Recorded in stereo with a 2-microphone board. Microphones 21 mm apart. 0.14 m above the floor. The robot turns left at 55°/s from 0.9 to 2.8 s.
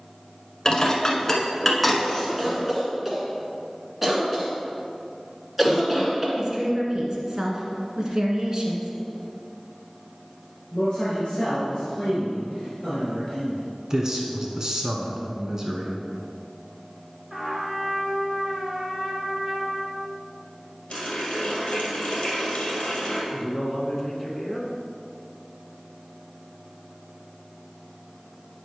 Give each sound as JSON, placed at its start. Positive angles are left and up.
{"t": 0.7, "sound": "dishes clattering", "side_deg": 30, "distance_m": 1.1}
{"t": 2.0, "sound": "a cough", "side_deg": 15, "distance_m": 1.9}
{"t": 6.4, "sound": "a woman speaking", "side_deg": -35, "distance_m": 1.4}
{"t": 10.7, "sound": "a man speaking", "side_deg": 40, "distance_m": 2.5}
{"t": 13.9, "sound": "a man speaking", "side_deg": -30, "distance_m": 1.2}
{"t": 17.3, "sound": "a trumpet", "side_deg": -15, "distance_m": 2.0}
{"t": 20.9, "sound": "a running tap", "side_deg": 50, "distance_m": 2.5}
{"t": 23.3, "sound": "a man speaking", "side_deg": 20, "distance_m": 1.3}